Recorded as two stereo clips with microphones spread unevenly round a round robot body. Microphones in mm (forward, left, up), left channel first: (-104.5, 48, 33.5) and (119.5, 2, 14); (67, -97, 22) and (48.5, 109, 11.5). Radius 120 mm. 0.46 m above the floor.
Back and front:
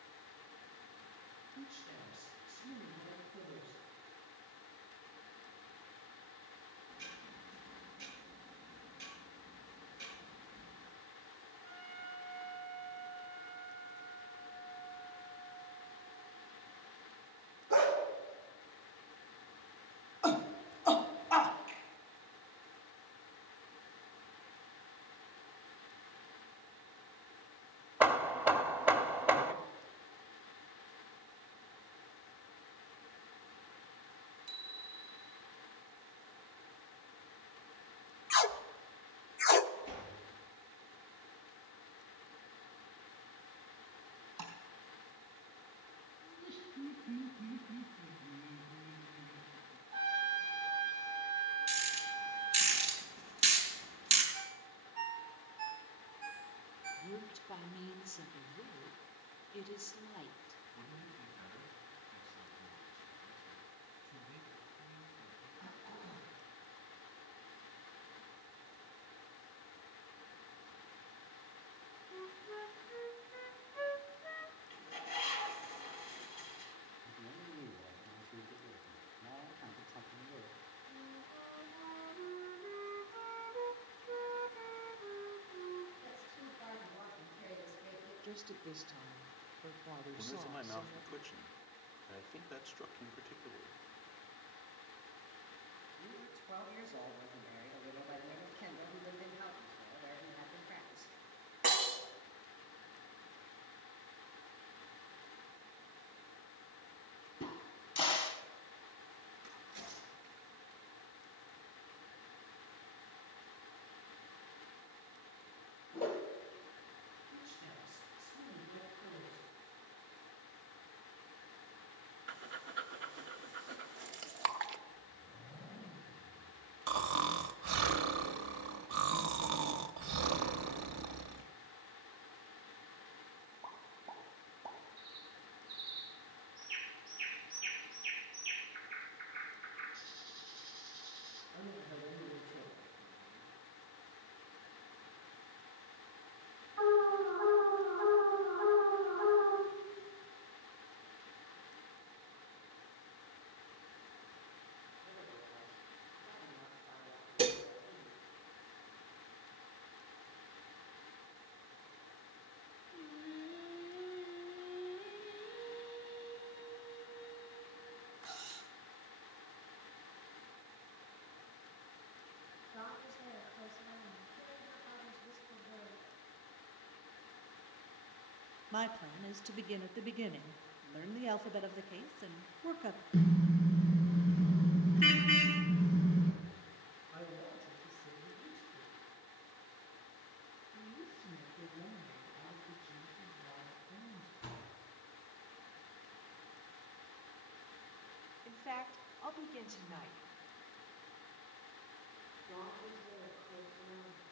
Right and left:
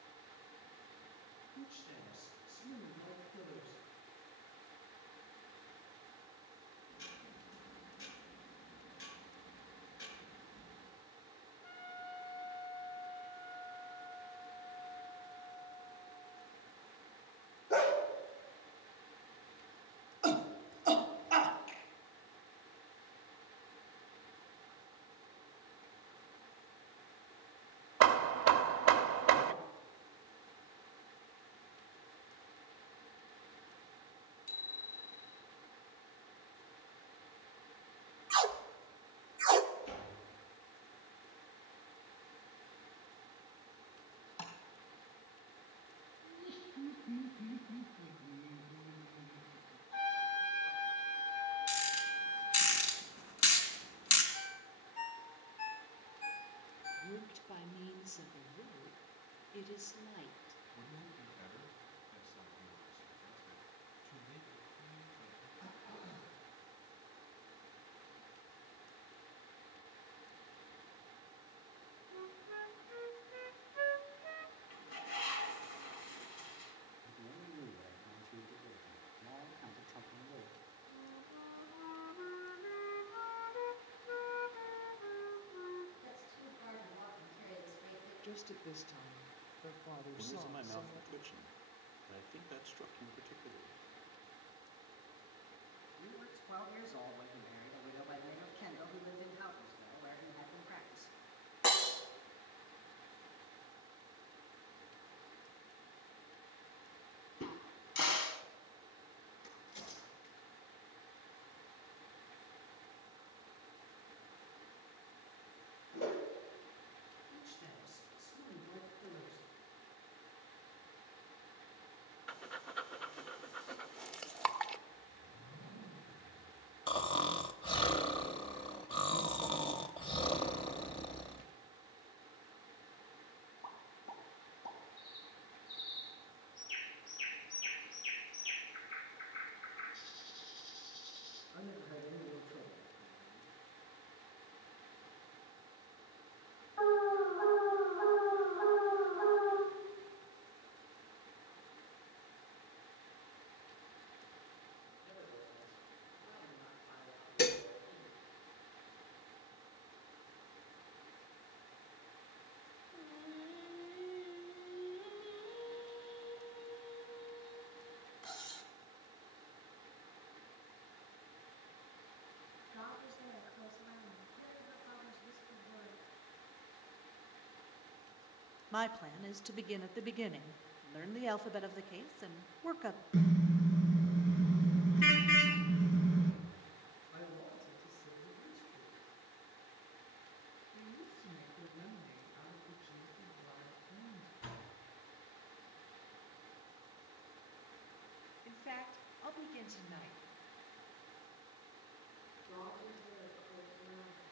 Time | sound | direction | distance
1.6 | a man speaking | 80° right | 7 m
6.9 | ticking | 65° right | 5 m
11.6 | a trumpet | 35° right | 7.5 m
17.7 | a dog barking | 45° right | 7 m
20.2 | a shout | 85° left | 1.4 m
21.7 | a finger snap | 65° right | 9.5 m
28.0 | hammering | 70° left | 0.7 m
34.5 | a bicycle bell | 40° right | 3 m
38.3 | tape being pulled | 145° left | 0.6 m
39.8 | a door slam | 85° right | 6.5 m
44.4 | tapping | 25° right | 4 m
46.2 | laughter | 70° right | 5 m
49.9 | a trumpet | 75° right | 5 m
51.7 | a rattle | 75° right | 2.5 m
54.3 | a ringtone | 30° right | 2.5 m
57.0 | a woman speaking | 130° right | 0.9 m
60.7 | a man speaking | 25° right | 4 m
65.6 | throat clearing | 25° right | 3.5 m
72.1 | a flute | 85° left | 0.6 m
74.7 | a bird | 130° right | 3 m
77.0 | a man speaking | 40° left | 1.3 m
80.9 | a flute | 70° right | 0.7 m
86.0 | a woman speaking | 110° right | 9.5 m
88.2 | a woman speaking | 50° right | 0.9 m
90.1 | a man speaking | 70° left | 0.8 m
96.0 | a man speaking | 70° right | 3 m
101.6 | breaking glass | 70° right | 6 m
107.4 | a crack | 120° right | 0.9 m
109.4 | a crack | 25° right | 7.5 m
115.9 | a whoosh | 130° right | 3.5 m
117.3 | a man speaking | 45° right | 5 m
122.3 | breathing | 5° left | 0.9 m
124.9 | a whoosh | 110° right | 2.5 m
126.9 | snoring | 15° right | 0.9 m
133.6 | a pop | 80° right | 2.5 m
135.0 | a bird | 65° right | 4 m
141.5 | a man speaking | 75° right | 4.5 m
146.8 | an alarm | 20° right | 3.5 m
155.0 | a man speaking | 90° right | 8 m
157.4 | dishes clattering | 60° right | 0.7 m
162.9 | singing | 155° right | 1.2 m
168.2 | cutlery clinking | 15° right | 2.5 m
172.7 | a woman speaking | 125° right | 3 m
178.7 | a woman speaking | 10° left | 0.8 m
183.1 | a car horn | 120° right | 4 m
187.1 | a man speaking | 105° right | 5 m
190.7 | a woman speaking | 120° right | 5.5 m
194.4 | a door slam | 120° right | 3.5 m
198.4 | a woman speaking | 100° right | 1.5 m
202.5 | a woman speaking | 95° right | 4 m